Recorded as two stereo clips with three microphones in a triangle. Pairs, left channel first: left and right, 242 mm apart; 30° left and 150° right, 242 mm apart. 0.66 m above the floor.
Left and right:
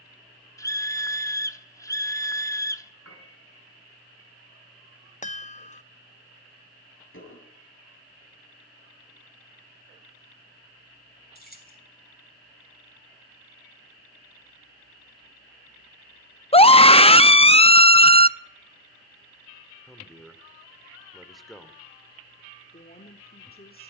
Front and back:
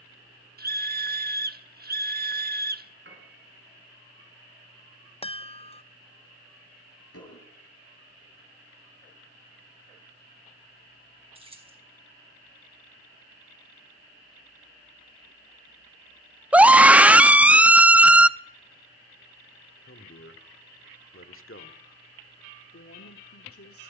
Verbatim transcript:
Come, dear, let us go. Warm and peaches.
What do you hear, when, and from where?
0.6 s a scream: 165° left, 1.1 m
3.0 s a piano: 105° right, 5.5 m
5.2 s a chime: 70° left, 0.5 m
7.1 s dishes clattering: 50° left, 7 m
11.3 s keys jangling: 140° left, 3 m
16.5 s a scream: 130° left, 0.6 m
19.9 s a man speaking: straight ahead, 1.6 m
22.7 s a woman speaking: 40° left, 1.5 m